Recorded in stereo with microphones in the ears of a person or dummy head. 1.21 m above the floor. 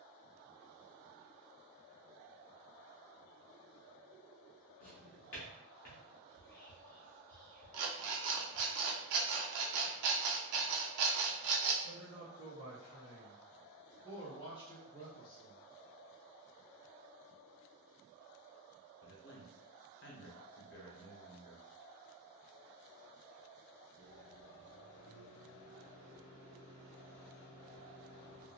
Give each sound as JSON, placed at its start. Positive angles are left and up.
{"t": 4.8, "sound": "a drawer", "side_deg": 35, "distance_m": 0.8}
{"t": 6.3, "sound": "whispering", "side_deg": 15, "distance_m": 1.8}
{"t": 7.7, "sound": "an alarm clock", "side_deg": -65, "distance_m": 0.6}
{"t": 11.8, "sound": "a man speaking", "side_deg": -25, "distance_m": 1.2}
{"t": 14.0, "sound": "a man speaking", "side_deg": 25, "distance_m": 1.8}
{"t": 19.0, "sound": "a man speaking", "side_deg": 55, "distance_m": 1.0}
{"t": 24.0, "sound": "a microwave", "side_deg": 60, "distance_m": 0.8}